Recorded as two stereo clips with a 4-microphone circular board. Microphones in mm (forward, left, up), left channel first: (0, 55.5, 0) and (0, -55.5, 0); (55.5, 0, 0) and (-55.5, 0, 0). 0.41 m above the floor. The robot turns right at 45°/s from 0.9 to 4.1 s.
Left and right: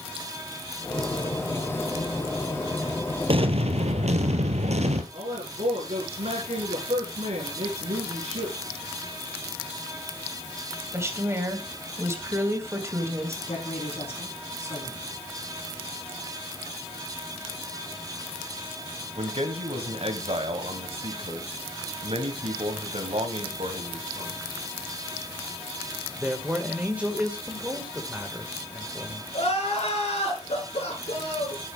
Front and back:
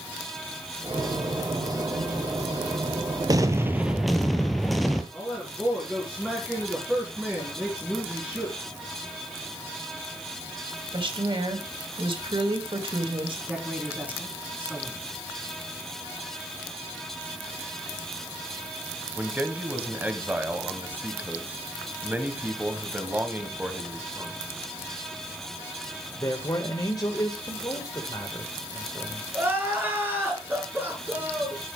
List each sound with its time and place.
3.3 s an explosion: 125° right, 1.4 m; by 5.0 s 90° right, 1.4 m
5.1 s a man speaking: 90° right, 5.5 m
10.9 s a woman speaking: 150° right, 2.5 m
13.5 s a man speaking: 105° left, 4.5 m
19.2 s a man speaking: 105° right, 2 m
26.1 s a man speaking: 20° right, 1.7 m
29.3 s crying: 110° left, 4 m